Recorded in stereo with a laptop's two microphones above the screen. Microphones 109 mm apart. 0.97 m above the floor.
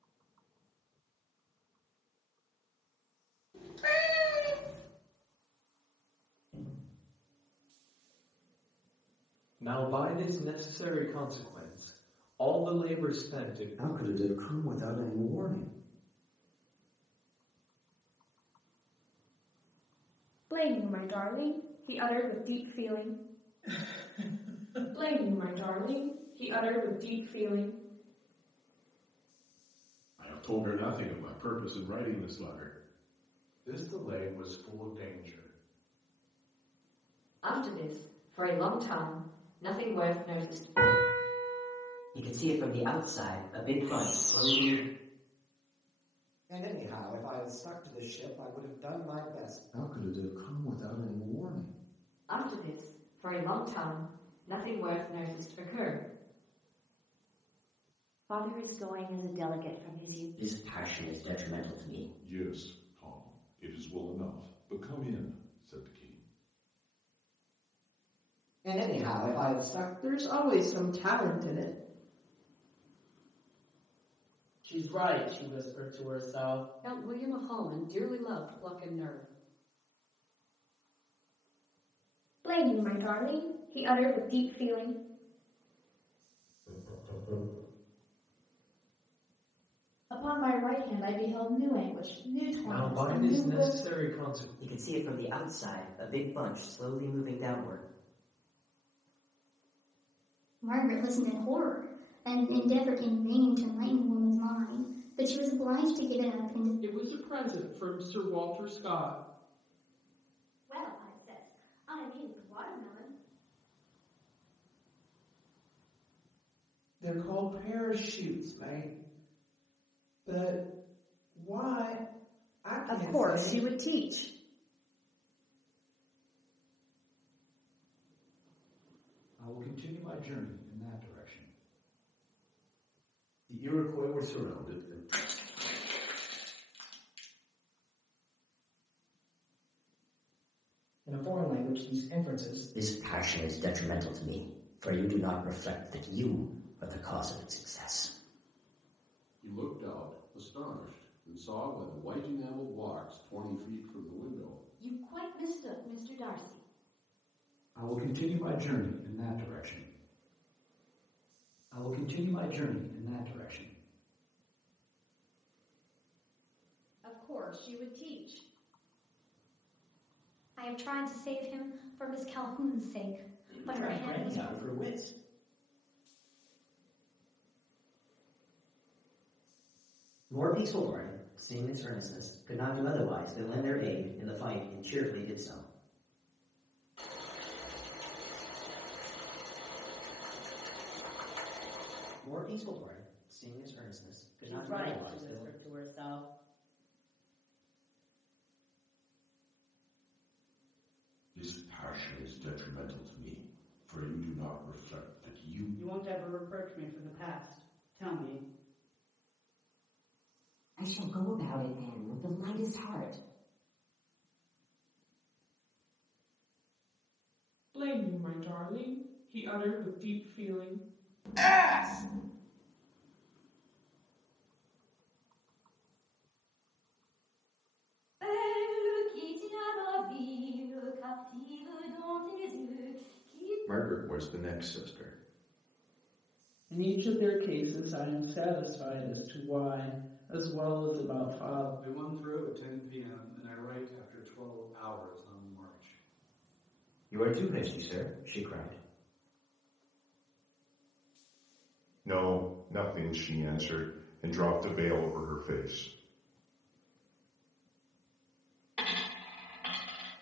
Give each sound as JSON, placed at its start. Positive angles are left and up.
{"t": 3.5, "sound": "a cat meowing", "side_deg": 55, "distance_m": 1.3}
{"t": 6.5, "sound": "a cupboard door", "side_deg": 70, "distance_m": 1.5}
{"t": 9.6, "sound": "a man speaking", "side_deg": 60, "distance_m": 1.1}
{"t": 13.8, "sound": "a man speaking", "side_deg": -25, "distance_m": 0.6}
{"t": 20.5, "sound": "a woman speaking", "side_deg": 20, "distance_m": 0.5}
{"t": 23.6, "sound": "a giggle", "side_deg": -40, "distance_m": 1.0}
{"t": 24.9, "sound": "a woman speaking", "side_deg": 55, "distance_m": 1.6}
{"t": 30.2, "sound": "a man speaking", "side_deg": 55, "distance_m": 1.5}
{"t": 33.6, "sound": "a man speaking", "side_deg": 50, "distance_m": 1.7}
{"t": 37.4, "sound": "a woman speaking", "side_deg": 65, "distance_m": 1.4}
{"t": 40.8, "sound": "a piano", "side_deg": 20, "distance_m": 0.6}
{"t": 42.1, "sound": "a man speaking", "side_deg": 40, "distance_m": 2.0}
{"t": 43.8, "sound": "a bird", "side_deg": 70, "distance_m": 0.5}
{"t": 46.5, "sound": "a man speaking", "side_deg": -25, "distance_m": 0.8}
{"t": 49.7, "sound": "a man speaking", "side_deg": 35, "distance_m": 0.5}
{"t": 52.3, "sound": "a woman speaking", "side_deg": 45, "distance_m": 1.3}
{"t": 58.3, "sound": "a woman speaking", "side_deg": -15, "distance_m": 0.6}
{"t": 60.4, "sound": "a man speaking", "side_deg": 80, "distance_m": 1.5}
{"t": 62.2, "sound": "a man speaking", "side_deg": 5, "distance_m": 0.8}
{"t": 68.6, "sound": "a man speaking", "side_deg": 10, "distance_m": 0.8}
{"t": 70.0, "sound": "a woman speaking", "side_deg": -40, "distance_m": 0.8}
{"t": 74.6, "sound": "a woman speaking", "side_deg": 45, "distance_m": 1.4}
{"t": 76.8, "sound": "a woman speaking", "side_deg": 60, "distance_m": 1.6}
{"t": 82.4, "sound": "a woman speaking", "side_deg": 15, "distance_m": 0.6}
{"t": 86.7, "sound": "laughter", "side_deg": 50, "distance_m": 1.5}
{"t": 90.1, "sound": "a woman speaking", "side_deg": 40, "distance_m": 1.0}
{"t": 92.6, "sound": "a man speaking", "side_deg": 40, "distance_m": 1.1}
{"t": 94.6, "sound": "a man speaking", "side_deg": 25, "distance_m": 0.9}
{"t": 100.6, "sound": "a woman speaking", "side_deg": -30, "distance_m": 0.7}
{"t": 106.8, "sound": "a woman speaking", "side_deg": -60, "distance_m": 0.5}
{"t": 110.7, "sound": "a woman speaking", "side_deg": -20, "distance_m": 0.8}
{"t": 117.0, "sound": "a woman speaking", "side_deg": 75, "distance_m": 1.7}
{"t": 122.9, "sound": "a woman speaking", "side_deg": 25, "distance_m": 0.5}
{"t": 129.4, "sound": "a man speaking", "side_deg": 50, "distance_m": 0.9}
{"t": 133.5, "sound": "a man speaking", "side_deg": 30, "distance_m": 0.9}
{"t": 135.1, "sound": "crushing", "side_deg": 55, "distance_m": 0.6}
{"t": 141.1, "sound": "a man speaking", "side_deg": 75, "distance_m": 1.6}
{"t": 142.8, "sound": "a man speaking", "side_deg": -30, "distance_m": 0.7}
{"t": 149.4, "sound": "a man speaking", "side_deg": 70, "distance_m": 1.2}
{"t": 154.8, "sound": "a woman speaking", "side_deg": 50, "distance_m": 1.0}
{"t": 157.8, "sound": "a man speaking", "side_deg": 35, "distance_m": 1.7}
{"t": 161.7, "sound": "a man speaking", "side_deg": 60, "distance_m": 1.4}
{"t": 167.0, "sound": "a woman speaking", "side_deg": -15, "distance_m": 0.6}
{"t": 170.6, "sound": "a woman speaking", "side_deg": 0, "distance_m": 0.9}
{"t": 173.5, "sound": "a man speaking", "side_deg": 30, "distance_m": 1.4}
{"t": 180.3, "sound": "a man speaking", "side_deg": 45, "distance_m": 1.2}
{"t": 187.0, "sound": "boiling", "side_deg": 65, "distance_m": 1.8}
{"t": 192.2, "sound": "a man speaking", "side_deg": 70, "distance_m": 1.9}
{"t": 194.4, "sound": "a woman speaking", "side_deg": -15, "distance_m": 0.5}
{"t": 201.3, "sound": "a man speaking", "side_deg": 75, "distance_m": 1.8}
{"t": 205.8, "sound": "a man speaking", "side_deg": -10, "distance_m": 0.7}
{"t": 210.8, "sound": "a woman speaking", "side_deg": 30, "distance_m": 1.6}
{"t": 217.7, "sound": "a woman speaking", "side_deg": -65, "distance_m": 0.8}
{"t": 221.2, "sound": "a shout", "side_deg": 0, "distance_m": 0.8}
{"t": 228.2, "sound": "dripping", "side_deg": 10, "distance_m": 0.5}
{"t": 233.7, "sound": "a man speaking", "side_deg": -5, "distance_m": 0.8}
{"t": 236.7, "sound": "a woman speaking", "side_deg": -20, "distance_m": 1.0}
{"t": 241.8, "sound": "a man speaking", "side_deg": 60, "distance_m": 1.4}
{"t": 247.1, "sound": "a man speaking", "side_deg": 25, "distance_m": 0.9}
{"t": 252.1, "sound": "a man speaking", "side_deg": -40, "distance_m": 0.6}
{"t": 258.8, "sound": "a dropped coin", "side_deg": -15, "distance_m": 1.1}